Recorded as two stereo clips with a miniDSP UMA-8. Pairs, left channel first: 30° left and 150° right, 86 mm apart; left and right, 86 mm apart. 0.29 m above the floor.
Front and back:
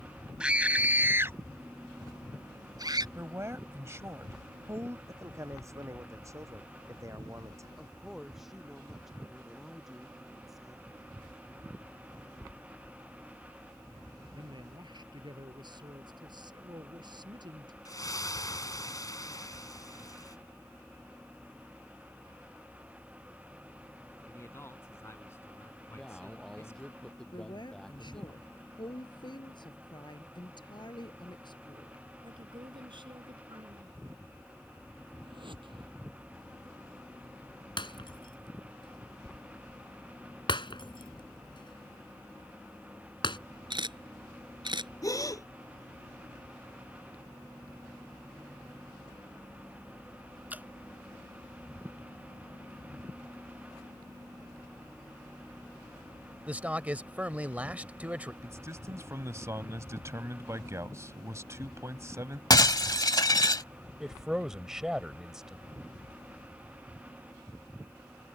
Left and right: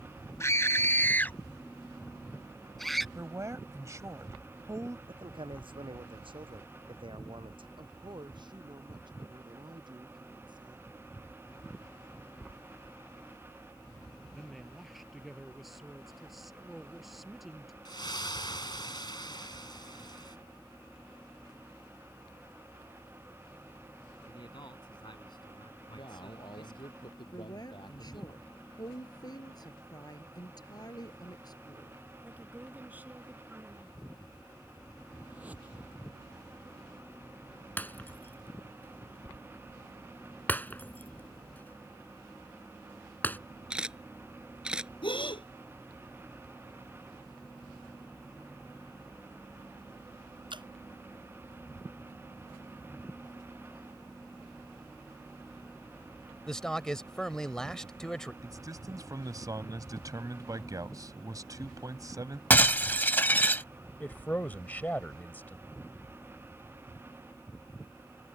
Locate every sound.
0.4 s a scream: 135° left; by 3.0 s straight behind
3.1 s a woman speaking: 115° right
5.1 s a man speaking: 95° right
7.8 s a woman speaking: 65° right
14.3 s a man speaking: straight behind
17.9 s a splash: 70° left
24.3 s a man speaking: 85° left
25.9 s a man speaking: 115° left
27.3 s a woman speaking: 55° left
32.2 s a woman speaking: 160° right
35.2 s a whoosh: 160° right
37.8 s breaking glass: 25° left
43.7 s a camera shutter: 170° right
45.0 s a gasp: 75° left
50.5 s dripping: 80° right
56.5 s a man speaking: 165° left
58.4 s a man speaking: 110° right
62.5 s breaking glass: 30° left
64.0 s a man speaking: 130° left